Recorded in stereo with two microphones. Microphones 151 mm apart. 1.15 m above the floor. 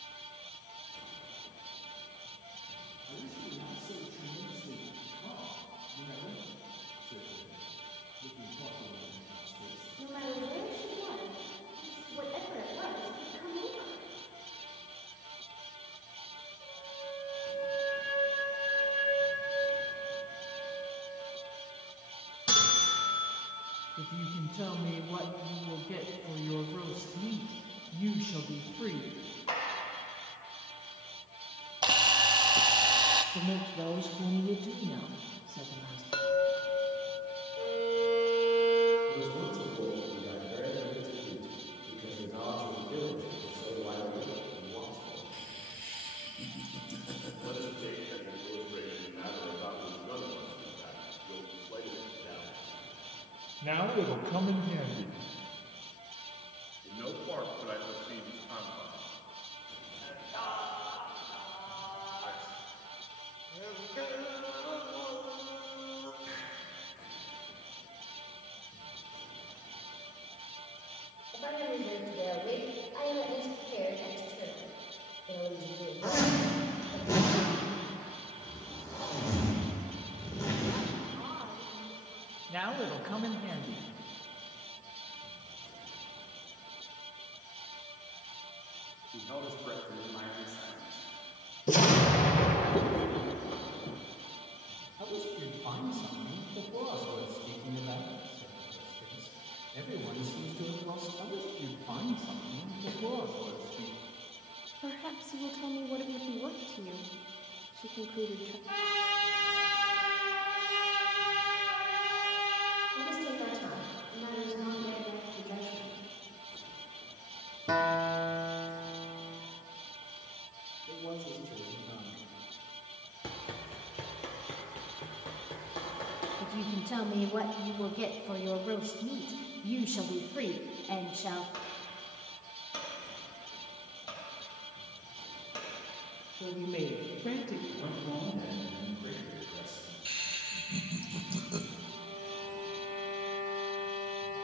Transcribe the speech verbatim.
而且蓝色全面性啊，numerem certainly looking thoughtful in that space. No matter where she was, whatever it was, would come over. If you can tell me what you will get for your roast meat, you shall be free. Permit those whom you do know, said the master. It was once a boy who got very little to eat, because his odds of diligence were so widely and watchful. Let us take as an illustration a matter about which none of us, in fact, feels the slightest doubt. Now it'll come in handy. In no part could I perceive his conflict. If I am reserved to bear weight, I am at least prepared externally. In illusions Now it'll come in handy. He held his breath in admiring silence. I wish you'd find something before us worth speaking about, said the hostess. Everyone seems to have lost. I wish you'd find something before us worth speaking. Perhaps you will tell me what it would be worth to you, she concluded. Let us take our time. The matter is not yet ready for judgment. It was his chosen garment. If you can tell me what you will get for your roast meat, you shall be free, and shall... So he made frantic, went home, and in great distress.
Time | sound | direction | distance
3.1 | a man speaking | 80° left | 3.5 m
10.0 | a woman speaking | 20° right (ahead or behind) | 5 m
16.6 | a flute | 60° left (ahead or behind) | 4 m
22.5 | a buzzer | 35° left (ahead or behind) | 4.5 m
24.0 | a woman speaking | 10° left (ahead or behind) | 1.0 m
29.5 | a clap | 40° left (ahead or behind) | 3.5 m
31.8 | a camera shutter | 30° right (ahead or behind) | 0.5 m
33.3 | a woman speaking | 10° right (ahead or behind) | 1.0 m
36.1 | a chime | 30° left (ahead or behind) | 0.5 m
37.6 | a violin | 45° right (ahead or behind) | 0.8 m
39.1 | a man speaking | 25° right (ahead or behind) | 6 m
45.3 | laughter | 15° left (ahead or behind) | 2.5 m
47.4 | a man speaking | 40° left (ahead or behind) | 4.5 m
53.6 | a man speaking | 55° right (ahead or behind) | 1.1 m
56.8 | a man speaking | 5° right (ahead or behind) | 2.5 m
60.0 | singing | 35° left (ahead or behind) | 1.7 m
66.2 | a hiss | 20° right (ahead or behind) | 5.5 m
71.3 | a woman speaking | 40° left (ahead or behind) | 5.5 m
76.0 | a zipper | 20° left (ahead or behind) | 2.5 m
81.2 | a woman speaking | 30° right (ahead or behind) | 1.6 m
82.5 | a man speaking | 10° right (ahead or behind) | 1.4 m
89.1 | a man speaking | 25° left (ahead or behind) | 2.5 m
91.7 | an explosion | 60° left (ahead or behind) | 1.0 m
95.0 | a man speaking | 75° right (ahead or behind) | 2 m
101.2 | a man speaking | 20° right (ahead or behind) | 1.5 m
102.9 | a snare drum | 70° left (ahead or behind) | 1.3 m
104.8 | a woman speaking | 5° left (ahead or behind) | 1.0 m
108.7 | a trumpet | 50° left (ahead or behind) | 2 m
113.0 | a woman speaking | 35° left (ahead or behind) | 4.5 m
117.7 | a guitar | 25° right (ahead or behind) | 0.9 m
120.9 | a man speaking | 65° left (ahead or behind) | 2.5 m
123.2 | running footsteps | 25° left (ahead or behind) | 1.3 m
126.4 | a woman speaking | 10° left (ahead or behind) | 1.3 m
131.5 | a clunk | 30° left (ahead or behind) | 3.5 m
136.4 | a woman speaking | 55° left (ahead or behind) | 1.9 m
137.7 | a man speaking | 45° left (ahead or behind) | 5.5 m
140.1 | laughter | 35° right (ahead or behind) | 1.1 m
141.8 | a violin | 45° right (ahead or behind) | 5.5 m